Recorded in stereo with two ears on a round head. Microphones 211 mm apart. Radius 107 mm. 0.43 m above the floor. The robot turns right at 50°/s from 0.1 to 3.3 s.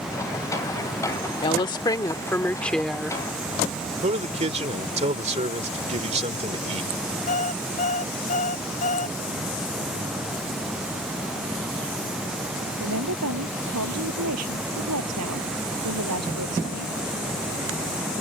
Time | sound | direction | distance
1.4 | a woman speaking | 20° left (ahead or behind) | ?
4.0 | a man speaking | 30° right (ahead or behind) | ?
7.3 | an alarm clock | 30° left (ahead or behind) | ?
12.8 | a woman speaking | 75° right (ahead or behind) | ?